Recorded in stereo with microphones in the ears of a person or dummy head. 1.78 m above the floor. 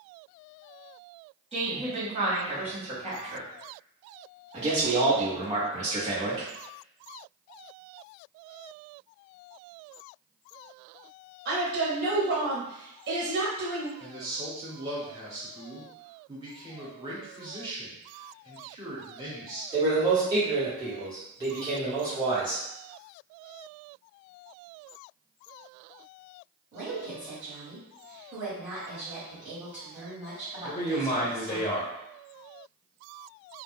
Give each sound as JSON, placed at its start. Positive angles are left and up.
{"t": 1.5, "sound": "a woman speaking", "side_deg": -25, "distance_m": 1.2}
{"t": 4.5, "sound": "a man speaking", "side_deg": -30, "distance_m": 1.0}
{"t": 11.4, "sound": "a woman speaking", "side_deg": -65, "distance_m": 0.9}
{"t": 14.0, "sound": "a man speaking", "side_deg": -25, "distance_m": 0.8}
{"t": 19.7, "sound": "a man speaking", "side_deg": -15, "distance_m": 1.2}
{"t": 26.7, "sound": "a woman speaking", "side_deg": -30, "distance_m": 1.4}
{"t": 30.6, "sound": "a man speaking", "side_deg": 25, "distance_m": 0.6}